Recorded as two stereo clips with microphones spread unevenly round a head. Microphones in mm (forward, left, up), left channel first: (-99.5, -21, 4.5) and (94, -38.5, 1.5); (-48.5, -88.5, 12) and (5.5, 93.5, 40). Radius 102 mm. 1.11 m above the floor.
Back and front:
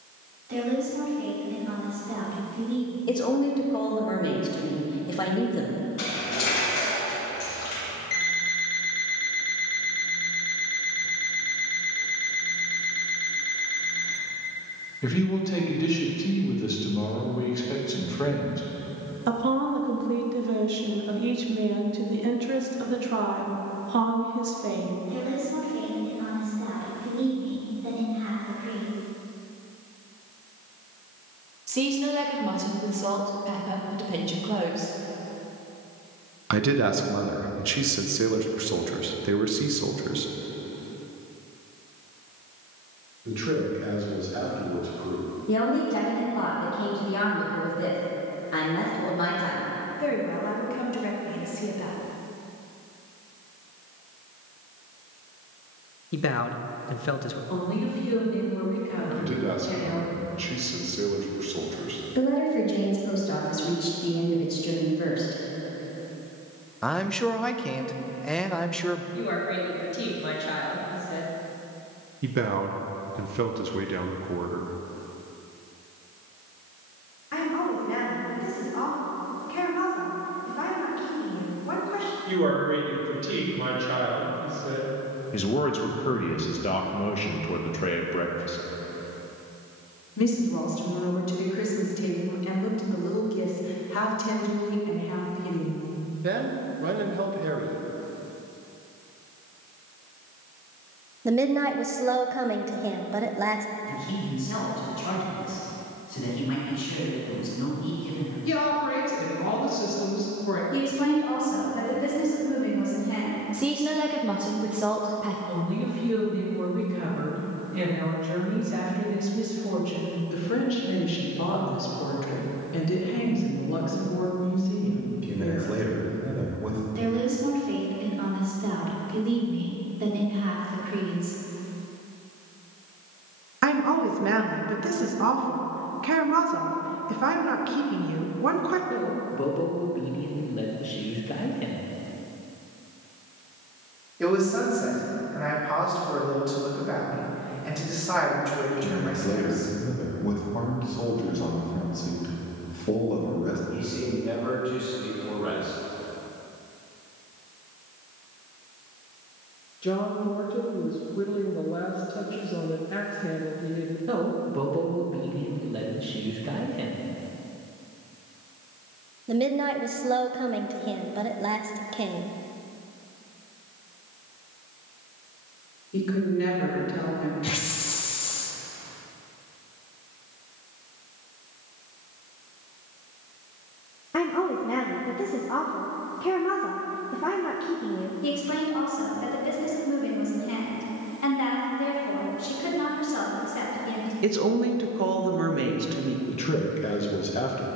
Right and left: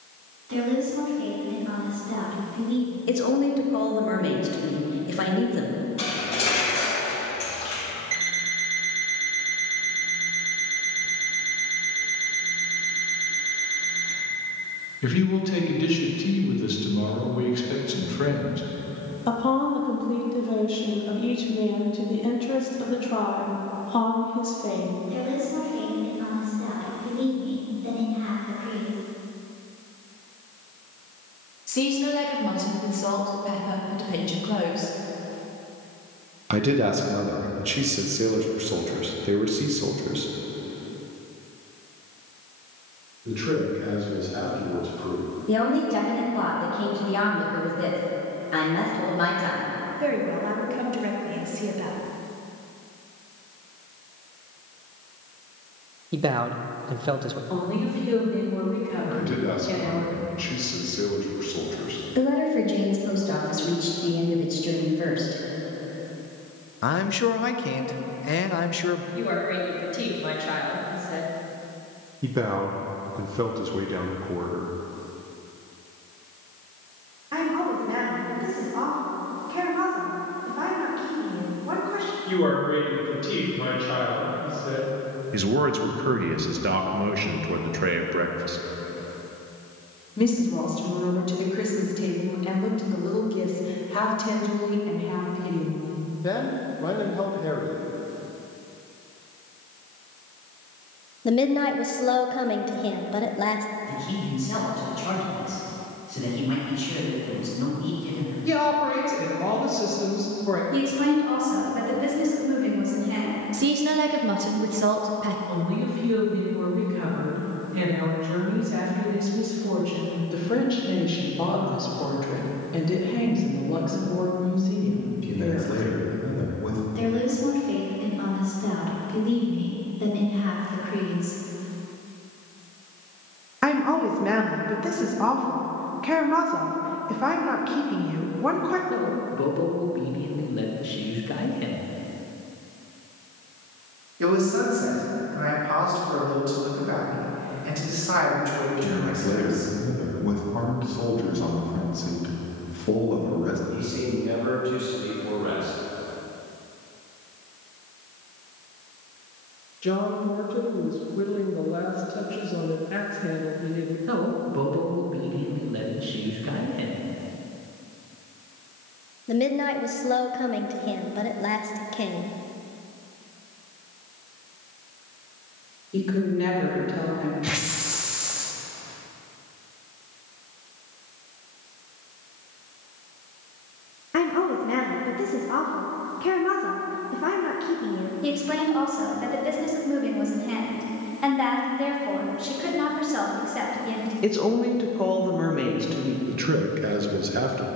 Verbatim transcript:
There lives more faith in honest step. It's only to call the mermaids to me if I need them. If you will take a dish of tea with us tomorrow, we expect some friends. Upon the complete devotion of each man to the interest of the tribe hung his faith. There lives more faith in honest step, believe me, than in half reprieve. Season a leg of mutton with salt, pepper, and a pinch of cloves. I did ask Mother, and she said sailors were soldiers. They were sea soldiers. The trick, as was afterwards proved. The only definite thought that came to the onlooker was this: I must hold my tongue. Very well, I will come directly and see about it. He bowed and felt his way. Only a few of them were recovered. I did ask Mother, and she said sailors were soldiers. The letter for Jane's post office reached the end of its journey first. I'm sure I can't, and I'm sure... You are greatly fatigued, my child, he said. He bowed and felt his way down the corridor. I am always napping, but this is awful. Karamazov, if I am not keeping you, one question... You are greatly fatigued, my child, he said. His words were courteous as Doc motioned toward the tray of breakfast. Missus Ralston went over to the Christmas table and looked at the little gifts half tenderly and half pityingly. Dad, run and help Harriet. The midnight was slow coming to him, but at last... And he himself took charge of this, so that he might be sure that there was no leak in the house. He operates in all the systems for it. He explained also that the business of moving was in hand. Season a leg of mutton with salt, pepper. Only a few of them were recovered, and our journeys after this misfortune. The French nation bought this portrait, and it hangs in the Luxembourg Museum. A few minutes later, another with... There lives more faith in honest doubt, believe me, than in half the creeds. I am always manly, but this is awful. Karamazov, if I am not keeping you, one question... So, Bobo obediently let the shoes guide him. It was sunset, and I paused for a little to look about me, and to decide which way to turn my steps. Later, another with armed soldiers on the front seat, full of a rest. He seemed never to sleep or rest. John Thornton was whittling the last touches on an axe handle he had... So, Bobo obediently let the shoes guide him. The midnight was slow coming to him, but at last it came. He could never tell him. I am always manly, but this is awful. Karamazov, if I am not keeping you... He explained also that the business of moving was in hand, and that, therefore, she could not herself accept the invitation. It's only to call the mermaids to meet. The trick, as was afterward.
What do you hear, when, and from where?
0.5 s a woman speaking: 45° left, 3.5 m
3.1 s a woman speaking: 115° right, 1.6 m
6.0 s cutlery clinking: 165° right, 3.5 m
8.1 s an alarm clock: 130° left, 1.7 m
15.0 s a man speaking: 110° right, 1.4 m
19.3 s a woman speaking: 40° right, 1.2 m
25.1 s a woman speaking: 35° left, 3.5 m
31.7 s a woman speaking: 60° right, 1.8 m
36.5 s a man speaking: 15° left, 0.7 m
43.2 s a man speaking: 30° left, 3 m
45.5 s a woman speaking: 155° right, 1.5 m
50.0 s a woman speaking: 125° left, 1.2 m
56.1 s a man speaking: 145° left, 0.5 m
57.5 s a woman speaking: 175° left, 3 m
59.1 s a man speaking: 60° right, 1.5 m
62.1 s a woman speaking: 145° right, 1.8 m
66.8 s a man speaking: 100° right, 0.6 m
69.1 s a woman speaking: 150° right, 1.9 m
72.2 s a man speaking: straight ahead, 0.6 m
77.3 s a woman speaking: 140° left, 3.5 m
82.3 s a woman speaking: 40° right, 3 m
85.3 s a man speaking: 115° left, 0.8 m
90.2 s a woman speaking: 170° right, 1.8 m
96.2 s a man speaking: 40° right, 1.0 m
101.2 s a woman speaking: 75° right, 0.6 m
103.9 s a man speaking: 160° right, 3 m
108.5 s a woman speaking: 175° right, 1.5 m
110.7 s a woman speaking: 105° left, 2.5 m
113.5 s a woman speaking: 75° left, 0.5 m
115.5 s a woman speaking: 50° left, 2.5 m
120.3 s a woman speaking: 175° right, 2.0 m
125.2 s a man speaking: 80° right, 1.9 m
127.0 s a woman speaking: 50° right, 2.5 m
133.6 s a woman speaking: 15° right, 1.0 m
138.9 s a man speaking: 130° right, 1.6 m
144.2 s a man speaking: 85° left, 2.5 m
148.8 s a man speaking: 135° right, 1.5 m
153.7 s a man speaking: 80° left, 3 m
159.8 s a woman speaking: 125° right, 1.0 m
164.1 s a man speaking: 60° left, 1.5 m
169.3 s a woman speaking: 65° right, 0.7 m
175.9 s a woman speaking: 165° right, 3.5 m
177.4 s a hiss: 140° left, 0.5 m
184.1 s a woman speaking: 115° right, 0.8 m
188.2 s a woman speaking: 160° left, 2 m
194.2 s a woman speaking: 25° right, 1.0 m
196.3 s a man speaking: 115° left, 0.9 m